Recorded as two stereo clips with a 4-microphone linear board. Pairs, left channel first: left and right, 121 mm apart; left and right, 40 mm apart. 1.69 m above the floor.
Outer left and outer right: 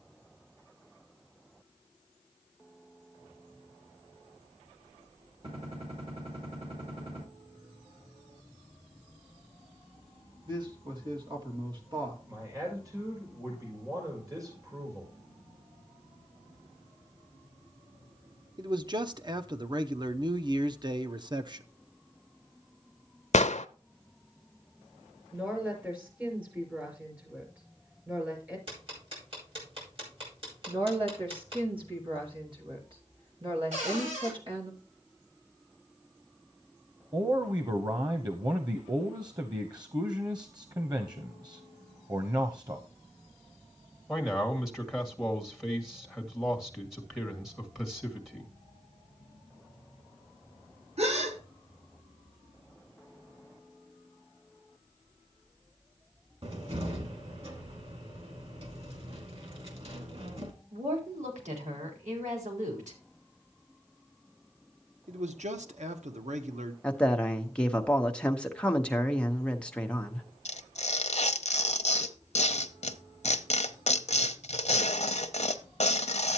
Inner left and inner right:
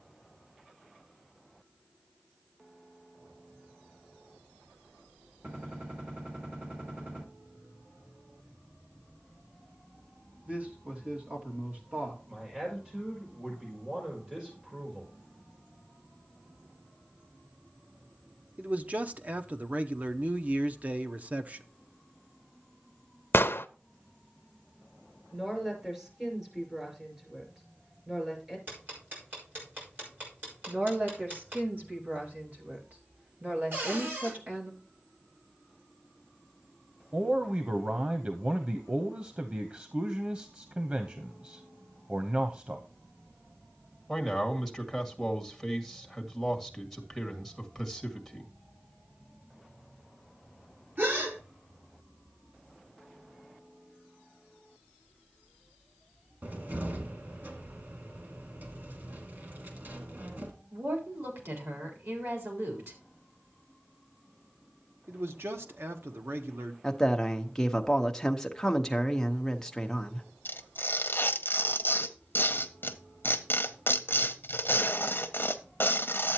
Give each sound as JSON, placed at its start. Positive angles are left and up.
{"t": 5.4, "sound": "a gunshot", "side_deg": -55, "distance_m": 6.0}
{"t": 10.5, "sound": "a man speaking", "side_deg": -40, "distance_m": 2.5}
{"t": 12.3, "sound": "a man speaking", "side_deg": -30, "distance_m": 5.5}
{"t": 18.6, "sound": "a man speaking", "side_deg": -40, "distance_m": 0.7}
{"t": 23.3, "sound": "an explosion", "side_deg": 75, "distance_m": 0.5}
{"t": 25.3, "sound": "a woman speaking", "side_deg": -15, "distance_m": 5.0}
{"t": 28.7, "sound": "ticking", "side_deg": -50, "distance_m": 4.5}
{"t": 30.7, "sound": "a woman speaking", "side_deg": -45, "distance_m": 3.0}
{"t": 33.7, "sound": "a cupboard door", "side_deg": -80, "distance_m": 5.0}
{"t": 37.1, "sound": "a man speaking", "side_deg": -35, "distance_m": 0.8}
{"t": 44.1, "sound": "a man speaking", "side_deg": -5, "distance_m": 2.0}
{"t": 51.0, "sound": "a gasp", "side_deg": -60, "distance_m": 1.0}
{"t": 56.4, "sound": "a cupboard door", "side_deg": -55, "distance_m": 1.9}
{"t": 60.7, "sound": "a woman speaking", "side_deg": -80, "distance_m": 3.5}
{"t": 65.1, "sound": "a man speaking", "side_deg": -75, "distance_m": 1.1}
{"t": 66.8, "sound": "a man speaking", "side_deg": 10, "distance_m": 1.1}
{"t": 70.5, "sound": "tearing paper", "side_deg": 65, "distance_m": 0.7}